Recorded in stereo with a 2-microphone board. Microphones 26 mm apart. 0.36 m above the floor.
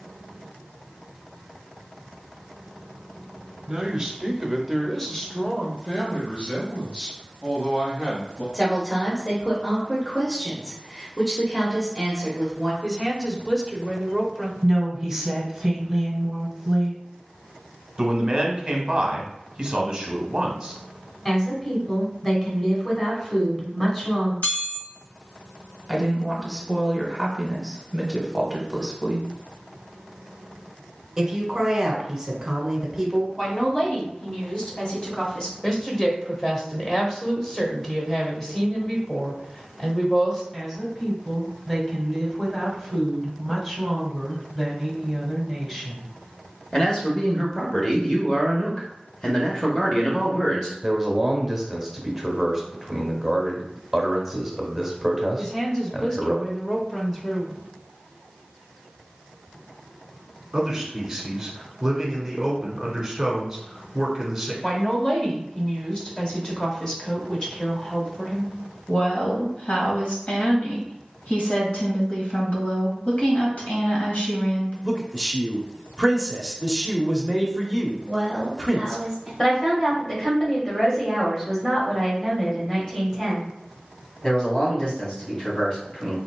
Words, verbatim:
Now you speak of it, there is a strong family resemblance, although I hadn't. Several times they put awkward questions, which the Countess answered with one. His hands is blistered where the rope runs. No, he said faintly and mournfully. But when the man came by, he saw the shoe at once. As a people, they can live without food much longer. I didn't want to spoil your happiness, Midget faltered blissfully. If you cry out, he said calmly, the people... Why, no lady, he mused as he took off his... Mister Dick professed an absolute certainty of having seen him before, and we both... As a people, they can live without food much longer than any other nation. And as for being her property, you are a Nook, and the natural guardian of all birds. There was a long distance to be traversed between the guarded utterances of this protest. His hands is blistered where the rope run through. Other species, living in the open under stones, work in the same... Why, no lady, he mused as he took off his coat, which Carol held for him. Well, how is Annie? He said timidly from below, looking up to Anna as she ran. Look at the shoe. Princess, the shoe was made for you. Well, Prince. How is... But I found out that the company of the Rosy Hours was not what I had known it in nineteen ten. There was a long distance to be traversed between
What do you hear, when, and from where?
3.7 s a man speaking: 30° right (ahead or behind), 1.1 m; by 8.4 s 50° left (ahead or behind), 2 m
8.5 s a woman speaking: 20° left (ahead or behind), 1.1 m
12.8 s a woman speaking: 5° left (ahead or behind), 0.8 m
14.6 s a woman speaking: 20° right (ahead or behind), 1.4 m
18.0 s a man speaking: 30° right (ahead or behind), 0.9 m
21.2 s a woman speaking: 15° left (ahead or behind), 1.4 m
24.4 s a chime: 55° left (ahead or behind), 2 m
25.9 s a woman speaking: 15° right (ahead or behind), 1.1 m
31.2 s a woman speaking: 20° right (ahead or behind), 1.3 m
33.4 s a woman speaking: 35° left (ahead or behind), 1.8 m
35.6 s a woman speaking: 15° left (ahead or behind), 1.3 m
40.5 s a woman speaking: 15° left (ahead or behind), 1.6 m
46.7 s a man speaking: 25° left (ahead or behind), 0.9 m
50.8 s a man speaking: 15° right (ahead or behind), 1.0 m
55.4 s a woman speaking: 20° left (ahead or behind), 0.8 m
60.5 s a man speaking: 20° right (ahead or behind), 1.4 m
64.6 s a woman speaking: 25° left (ahead or behind), 1.2 m
68.9 s a woman speaking: 55° left (ahead or behind), 1.7 m
74.8 s a man speaking: 15° left (ahead or behind), 1.1 m
78.1 s a woman speaking: 5° right (ahead or behind), 1.3 m
79.4 s a woman speaking: 20° left (ahead or behind), 1.9 m
84.2 s a man speaking: 35° left (ahead or behind), 2 m